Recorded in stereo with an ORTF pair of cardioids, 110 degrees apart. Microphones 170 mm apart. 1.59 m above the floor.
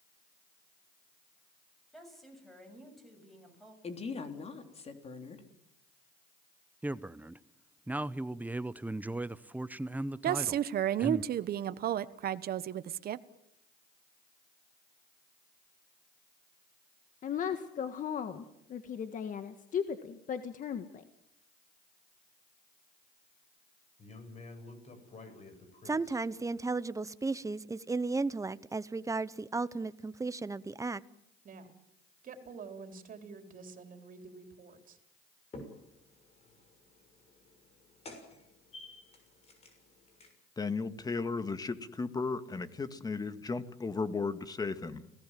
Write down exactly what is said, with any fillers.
Just suit her, and you two being a Pope. Indeed I'm not, said Bernard. Here, Bernard. Now he will be able to enjoy the fortune and the title. Just suit her, and, and you two being a poet, cried Josie with a skip. I must go home, repeated Diana, stupidly but determinedly. The young man looked up brightly at the prince. Sometimes the intelligible species is in the intellect as regards the ultimate completion of the act. Now, get below and study your dissent and read the reports. Daniel Taylor, the ship's cooper, and a Kits native jumped overboard to save him.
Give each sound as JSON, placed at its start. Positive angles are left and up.
{"t": 1.9, "sound": "a woman speaking", "azimuth_deg": 0, "distance_m": 8.0}
{"t": 3.8, "sound": "a woman speaking", "azimuth_deg": 35, "distance_m": 3.5}
{"t": 6.8, "sound": "a man speaking", "azimuth_deg": -10, "distance_m": 0.7}
{"t": 10.2, "sound": "a woman speaking", "azimuth_deg": -55, "distance_m": 1.1}
{"t": 17.2, "sound": "a woman speaking", "azimuth_deg": 45, "distance_m": 1.5}
{"t": 24.0, "sound": "a man speaking", "azimuth_deg": 40, "distance_m": 7.5}
{"t": 25.9, "sound": "a woman speaking", "azimuth_deg": -15, "distance_m": 0.9}
{"t": 31.4, "sound": "a woman speaking", "azimuth_deg": -50, "distance_m": 4.0}
{"t": 35.5, "sound": "a crack", "azimuth_deg": 35, "distance_m": 6.5}
{"t": 40.6, "sound": "a man speaking", "azimuth_deg": 20, "distance_m": 1.8}